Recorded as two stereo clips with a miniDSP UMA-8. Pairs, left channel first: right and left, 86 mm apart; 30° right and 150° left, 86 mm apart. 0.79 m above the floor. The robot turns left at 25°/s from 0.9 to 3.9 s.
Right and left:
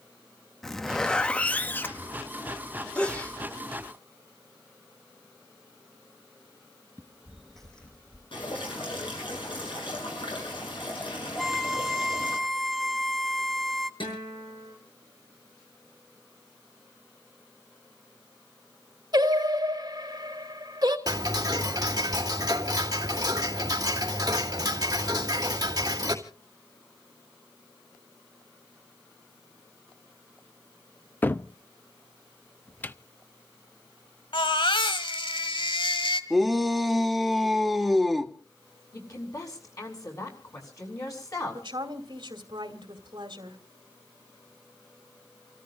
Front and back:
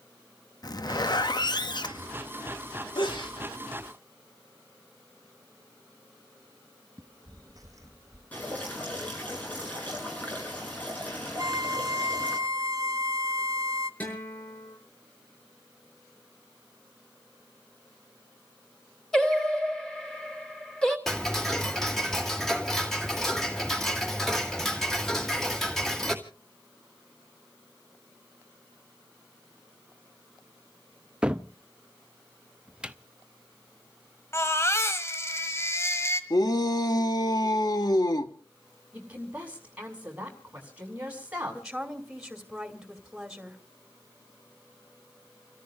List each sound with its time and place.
0.6 s a zipper: 5° right, 0.7 m; by 2.1 s 35° right, 0.7 m
3.0 s a sneeze: 15° right, 3 m; by 3.4 s 25° right, 3 m
7.0 s footsteps: 135° left, 1.1 m; by 8.2 s 155° right, 2 m
8.3 s dripping: 100° right, 8.5 m
11.4 s a violin: straight behind, 0.7 m
14.0 s a guitar: 105° right, 7.5 m
19.1 s singing: 55° left, 2.5 m
21.1 s ticking: 55° left, 2 m
31.2 s a cupboard door: 140° right, 0.6 m
34.3 s a baby crying: 85° right, 1.4 m
36.3 s a shout: straight ahead, 1.4 m
38.9 s a woman speaking: 140° right, 6.5 m
41.5 s a woman speaking: 65° left, 2.5 m